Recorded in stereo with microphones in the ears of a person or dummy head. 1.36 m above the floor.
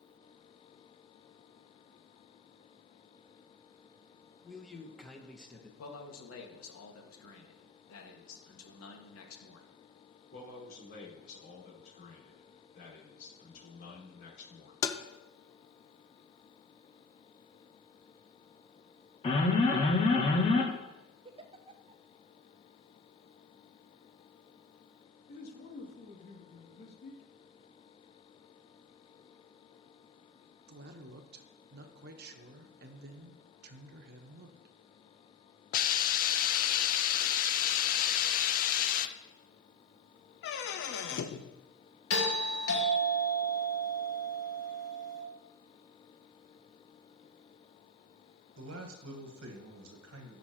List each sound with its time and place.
4.4 s a man speaking: centre (ahead or behind), 1.0 m
5.8 s a man speaking: 90° left, 1.6 m
10.3 s a man speaking: 65° left (ahead or behind), 4.5 m
14.8 s tapping: 20° left (ahead or behind), 0.5 m
19.2 s an alarm: 25° left (ahead or behind), 1.1 m
21.2 s a giggle: 25° right (ahead or behind), 0.5 m
25.3 s a man speaking: 50° left (ahead or behind), 2.5 m
30.7 s a man speaking: 55° right (ahead or behind), 1.0 m
35.7 s a hiss: 45° left (ahead or behind), 0.6 m
40.4 s a squeak: 60° left (ahead or behind), 0.8 m
42.1 s a doorbell: 75° left (ahead or behind), 2 m
48.6 s a man speaking: 75° right (ahead or behind), 1.4 m